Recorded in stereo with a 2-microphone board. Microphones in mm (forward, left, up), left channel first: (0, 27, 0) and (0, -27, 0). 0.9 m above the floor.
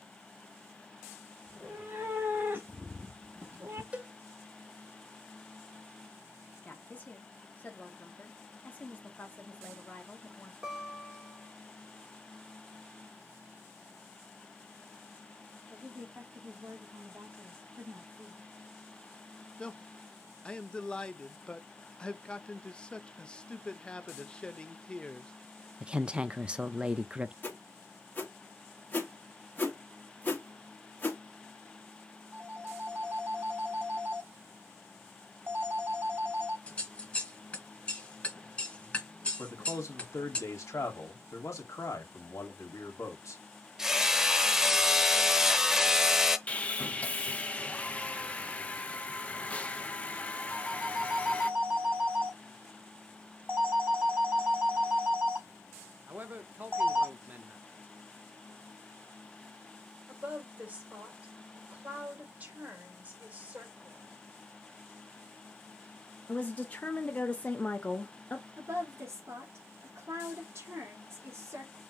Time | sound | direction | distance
1.5 | a cat meowing | 35° right (ahead or behind) | 2 m
3.9 | a cowbell | 25° right (ahead or behind) | 1.6 m
6.6 | a woman speaking | 30° left (ahead or behind) | 2.0 m
10.6 | a guitar | 20° right (ahead or behind) | 2.5 m
15.7 | a woman speaking | 40° right (ahead or behind) | 1.1 m
19.6 | a man speaking | 20° left (ahead or behind) | 0.6 m
25.8 | a woman speaking | 20° right (ahead or behind) | 0.5 m
27.4 | a whoosh | 35° left (ahead or behind) | 2 m
32.3 | a phone ringing | 40° right (ahead or behind) | 3.5 m
36.7 | scissors | 20° left (ahead or behind) | 2.5 m
39.4 | a man speaking | 65° left (ahead or behind) | 1.9 m
43.8 | hammering | 10° right (ahead or behind) | 0.7 m
46.5 | sawing | 25° left (ahead or behind) | 0.8 m
50.5 | a phone ringing | 35° right (ahead or behind) | 3.5 m
56.1 | a man speaking | 30° right (ahead or behind) | 0.8 m
60.1 | a woman speaking | 30° right (ahead or behind) | 3 m
66.3 | a woman speaking | 30° left (ahead or behind) | 0.8 m
68.6 | a woman speaking | 50° right (ahead or behind) | 3 m